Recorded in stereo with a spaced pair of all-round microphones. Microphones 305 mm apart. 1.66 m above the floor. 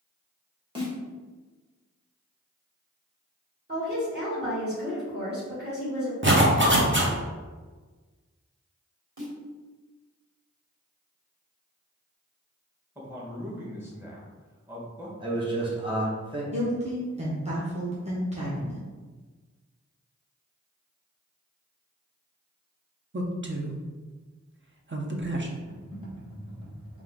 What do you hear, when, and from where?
0.8 s a snare drum: 15° right (ahead or behind), 1.8 m
3.7 s a woman speaking: 35° right (ahead or behind), 1.7 m
6.2 s a zipper: 40° right (ahead or behind), 0.9 m
9.2 s a snare drum: 75° right (ahead or behind), 1.5 m
12.9 s a man speaking: 5° right (ahead or behind), 1.4 m
15.2 s a man speaking: 15° right (ahead or behind), 1.5 m
16.5 s a woman speaking: 20° right (ahead or behind), 1.0 m
23.1 s a man speaking: 40° right (ahead or behind), 0.6 m
25.7 s typing on a keyboard: 15° right (ahead or behind), 1.2 m